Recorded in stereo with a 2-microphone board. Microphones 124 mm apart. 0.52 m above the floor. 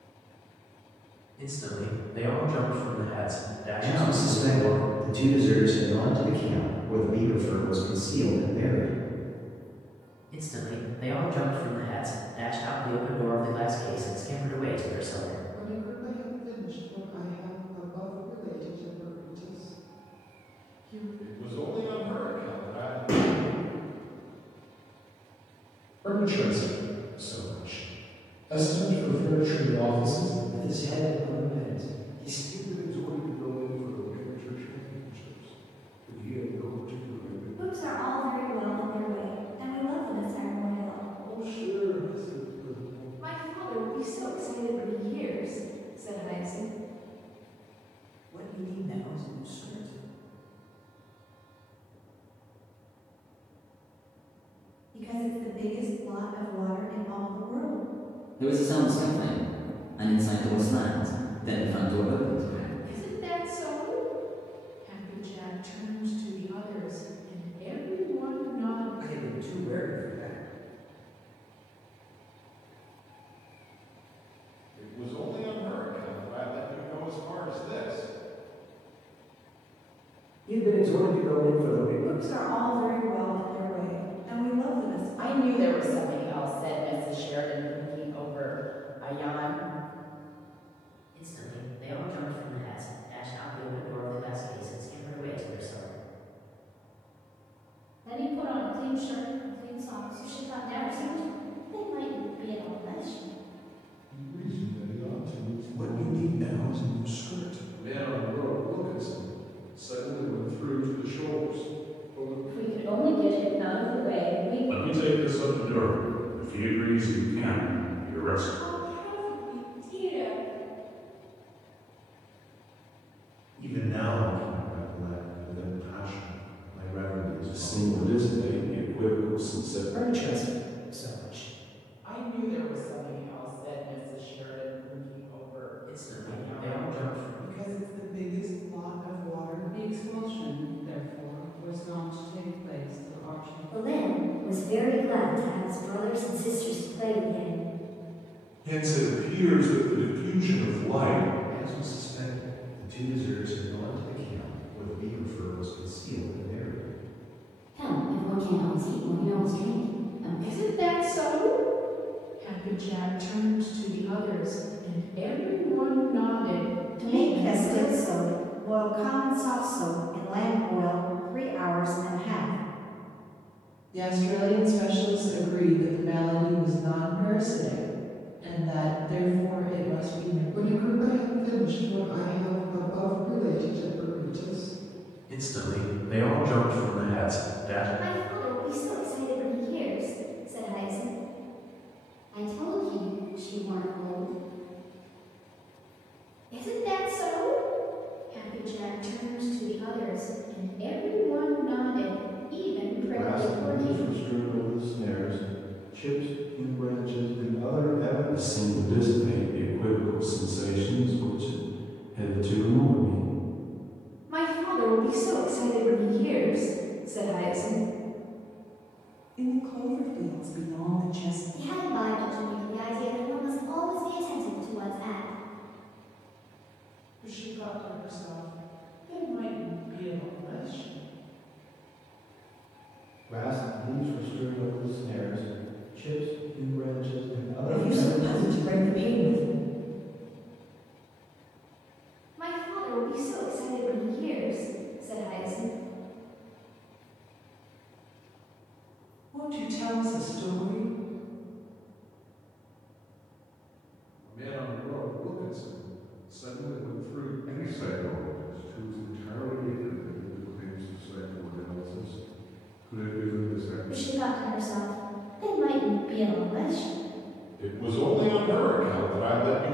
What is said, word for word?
Instantly, they all jumped from the huts, dashed Now across the suspect floor. the two deserters had gone to the camp where the beaver fur was concealed and buried. Instantly, they all jumped from the huts, dashed out the open door of the glass case, and scampered away to their cellar. Whenever I have finished what I have above related to Brutus, you... It was only on her account that I... Furniture, so much. Estimate for furniture in the offices? With his head on the bed. He's stupid and going to go in for furniture championships. If he had gone to the books are all very well on their way, and we love them at Sagamore Hill. Oh, sure. My father will be so excited when he hears, said Isaac. What you need now is a new skirt. Because it's the biggest lot of water in all the world. There was a sound scuffling, and inside door slammed. Then the front door opened. Isn't that so? Happy Jack turned to the others, and everyone nodded. I have been too wary for that. It was only on her account that I let you go as far as this. You've been exhorted to go in for the big books are all very well on their way, and we love them as I knew there was something else, said Missus Sheridan, looking over a yawn. Instantly, they all jumped from the huts, dashed out the open door of the glass case, and scampered away to their cellar. Then he put on a clean shirt and clean socks, so she thought Dad seemed they might be in a mess. The reason that he ought to is what you need now is a new skirt. Man on the road, Wilkinson, suddenly went through to the shoulders. If we could only get him out of the way, we... Let me take this up to Durham. If he agrees, you can be arrested. Even now, I cannot recollect with any passion my reverie is a single display, the equivocal sunset. Furniture, so much. I knew there was something else, said Missus Sheridan, looking over. Instantly, they all jumped from because it's the biggest lot of water. The expulsion, therefore, was not to take place till Archie. Boleyn was very glad to have his brothers and sisters to play with him. Hence, it appears that the diffusion of light, as was suspected, the two deserters had gone to the camp where the beaver fur was concealed and buried. Hell, if one can't always eat, one can always drink. Um, Isn't that so? Happy Jack turned to the others, and everyone nodded. To make castile soap, boil common soft soap in lamb oil three hours and a half. The Australian specialists agreed that the malady was non-parasitic, and that therefore it must be known. Whenever I have finished what I have above related to Brutus. Instantly, they all jumped from the huts, dashed. My father will be so excited when he hears, said Hyacinth. I told you she weren't old. Isn't that so? Happy Jack turned to the others, and everyone nodded, even Prickly Porky. Strewn over the snares, chips, and branches, and other evidence seemed to dissipate the equivocal sensations which had hitherto annoyed me. My father will be so excited when he hears, said Hyacinth. In the clover fields beyond the chestnut. He had in mind ultimately the idea that one must always be attentive to one's act. But she thought to herself, they mightn't be in a question. Grass and leaves were strewn over the snares, chips, and branches, and other... What are you supposed to break the pain with? My father will be so excited when he hears, said Hyacinth. Won't you tell us a story? A man on the road, Wilkinson, suddenly went through. Any psychologist who was entirely ignorant of the claims of psychoanalysis could have given this answer. But she thought to herself, they mightn't be in a question. It was only on her account that I let you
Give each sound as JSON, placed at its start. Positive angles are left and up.
{"t": 1.4, "sound": "a man speaking", "side_deg": 30, "distance_m": 1.3}
{"t": 3.8, "sound": "a man speaking", "side_deg": -35, "distance_m": 1.2}
{"t": 10.3, "sound": "a man speaking", "side_deg": 5, "distance_m": 0.9}
{"t": 15.5, "sound": "a woman speaking", "side_deg": -30, "distance_m": 1.1}
{"t": 21.2, "sound": "a man speaking", "side_deg": 40, "distance_m": 1.5}
{"t": 23.1, "sound": "a gunshot", "side_deg": 35, "distance_m": 1.2}
{"t": 26.0, "sound": "a man speaking", "side_deg": 40, "distance_m": 1.8}
{"t": 30.4, "sound": "a man speaking", "side_deg": -45, "distance_m": 1.0}
{"t": 32.5, "sound": "a man speaking", "side_deg": 20, "distance_m": 1.0}
{"t": 37.6, "sound": "a woman speaking", "side_deg": -45, "distance_m": 1.8}
{"t": 41.2, "sound": "a man speaking", "side_deg": 45, "distance_m": 1.6}
{"t": 43.2, "sound": "a woman speaking", "side_deg": -30, "distance_m": 1.8}
{"t": 48.3, "sound": "a man speaking", "side_deg": 20, "distance_m": 1.2}
{"t": 54.9, "sound": "a woman speaking", "side_deg": 0, "distance_m": 0.8}
{"t": 58.4, "sound": "a man speaking", "side_deg": 20, "distance_m": 0.7}
{"t": 62.8, "sound": "a woman speaking", "side_deg": -20, "distance_m": 0.8}
{"t": 69.0, "sound": "a man speaking", "side_deg": -40, "distance_m": 1.0}
{"t": 74.8, "sound": "a man speaking", "side_deg": 30, "distance_m": 0.8}
{"t": 80.5, "sound": "a man speaking", "side_deg": 30, "distance_m": 1.1}
{"t": 82.0, "sound": "a woman speaking", "side_deg": 25, "distance_m": 1.1}
{"t": 85.2, "sound": "a woman speaking", "side_deg": 20, "distance_m": 1.1}
{"t": 91.1, "sound": "a man speaking", "side_deg": 45, "distance_m": 1.8}
{"t": 98.0, "sound": "a woman speaking", "side_deg": -25, "distance_m": 1.0}
{"t": 100.2, "sound": "a woman speaking", "side_deg": -15, "distance_m": 1.4}
{"t": 104.1, "sound": "a man speaking", "side_deg": 5, "distance_m": 1.4}
{"t": 105.7, "sound": "a man speaking", "side_deg": 0, "distance_m": 0.7}
{"t": 107.7, "sound": "a man speaking", "side_deg": -45, "distance_m": 1.1}
{"t": 112.5, "sound": "a woman speaking", "side_deg": 30, "distance_m": 1.5}
{"t": 114.7, "sound": "a man speaking", "side_deg": -30, "distance_m": 1.5}
{"t": 118.6, "sound": "a woman speaking", "side_deg": 65, "distance_m": 1.6}
{"t": 123.6, "sound": "a man speaking", "side_deg": 35, "distance_m": 1.6}
{"t": 127.5, "sound": "a man speaking", "side_deg": -50, "distance_m": 1.5}
{"t": 129.9, "sound": "a man speaking", "side_deg": 5, "distance_m": 0.8}
{"t": 132.0, "sound": "a woman speaking", "side_deg": 45, "distance_m": 1.2}
{"t": 135.8, "sound": "a man speaking", "side_deg": 35, "distance_m": 1.1}
{"t": 137.4, "sound": "a woman speaking", "side_deg": 5, "distance_m": 1.5}
{"t": 139.7, "sound": "a woman speaking", "side_deg": 15, "distance_m": 1.0}
{"t": 143.7, "sound": "a woman speaking", "side_deg": 25, "distance_m": 1.1}
{"t": 148.7, "sound": "a man speaking", "side_deg": -50, "distance_m": 1.6}
{"t": 151.5, "sound": "a man speaking", "side_deg": 40, "distance_m": 1.7}
{"t": 157.8, "sound": "a woman speaking", "side_deg": 45, "distance_m": 1.1}
{"t": 160.4, "sound": "a woman speaking", "side_deg": 30, "distance_m": 0.9}
{"t": 167.0, "sound": "a woman speaking", "side_deg": 5, "distance_m": 0.8}
{"t": 173.9, "sound": "a woman speaking", "side_deg": -25, "distance_m": 1.2}
{"t": 180.5, "sound": "a woman speaking", "side_deg": 45, "distance_m": 1.9}
{"t": 185.3, "sound": "a man speaking", "side_deg": 10, "distance_m": 0.8}
{"t": 188.0, "sound": "a woman speaking", "side_deg": -25, "distance_m": 0.8}
{"t": 192.3, "sound": "a woman speaking", "side_deg": -45, "distance_m": 1.4}
{"t": 196.5, "sound": "a woman speaking", "side_deg": 10, "distance_m": 1.0}
{"t": 203.1, "sound": "a man speaking", "side_deg": 30, "distance_m": 1.0}
{"t": 208.3, "sound": "a man speaking", "side_deg": 10, "distance_m": 1.7}
{"t": 214.3, "sound": "a woman speaking", "side_deg": -20, "distance_m": 0.7}
{"t": 219.4, "sound": "a woman speaking", "side_deg": 25, "distance_m": 0.7}
{"t": 221.5, "sound": "a woman speaking", "side_deg": 45, "distance_m": 1.8}
{"t": 227.2, "sound": "a woman speaking", "side_deg": 0, "distance_m": 1.5}
{"t": 233.3, "sound": "a man speaking", "side_deg": 10, "distance_m": 1.1}
{"t": 237.7, "sound": "a woman speaking", "side_deg": -20, "distance_m": 1.2}
{"t": 242.4, "sound": "a woman speaking", "side_deg": -5, "distance_m": 1.0}
{"t": 249.3, "sound": "a woman speaking", "side_deg": 45, "distance_m": 1.3}
{"t": 254.3, "sound": "a man speaking", "side_deg": 25, "distance_m": 0.9}
{"t": 257.5, "sound": "a man speaking", "side_deg": 20, "distance_m": 0.8}
{"t": 263.9, "sound": "a woman speaking", "side_deg": 10, "distance_m": 1.0}
{"t": 267.6, "sound": "a man speaking", "side_deg": 50, "distance_m": 1.9}